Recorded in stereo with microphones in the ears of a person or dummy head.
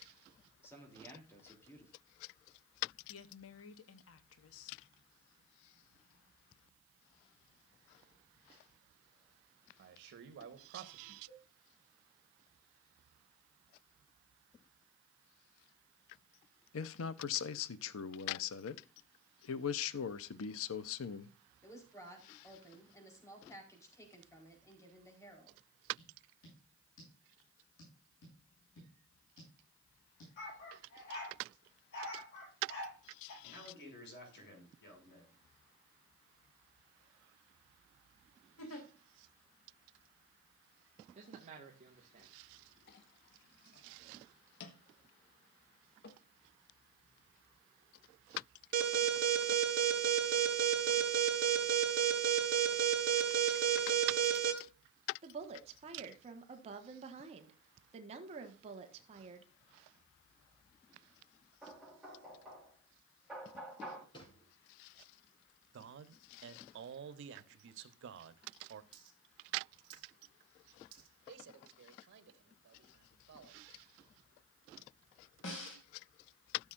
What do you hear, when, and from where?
0.6 s a man speaking: 15° left (ahead or behind), 3 m
3.1 s a woman speaking: 80° left, 0.9 m
9.8 s a man speaking: 55° right (ahead or behind), 1.1 m
11.3 s a cowbell: 85° left, 7.5 m
16.7 s a man speaking: 80° left, 0.7 m
21.6 s a woman speaking: 15° left (ahead or behind), 4 m
26.0 s tapping: 70° left (ahead or behind), 8.5 m
30.4 s a dog barking: 60° left (ahead or behind), 9 m
33.4 s a man speaking: 65° left (ahead or behind), 6 m
38.6 s a giggle: 80° left, 4 m
41.1 s a man speaking: 40° right (ahead or behind), 1.9 m
42.9 s a clink: 55° left (ahead or behind), 1.4 m
48.7 s an alarm: 50° right (ahead or behind), 3.5 m
55.2 s a woman speaking: 35° right (ahead or behind), 1.5 m
61.6 s knocking: centre (ahead or behind), 5 m
64.1 s a thud: 30° left (ahead or behind), 5 m
65.7 s a man speaking: 65° right (ahead or behind), 1.0 m
68.9 s a dropped coin: 30° right (ahead or behind), 3 m
71.3 s a man speaking: 70° right (ahead or behind), 2 m
75.4 s a snare drum: 70° left (ahead or behind), 3.5 m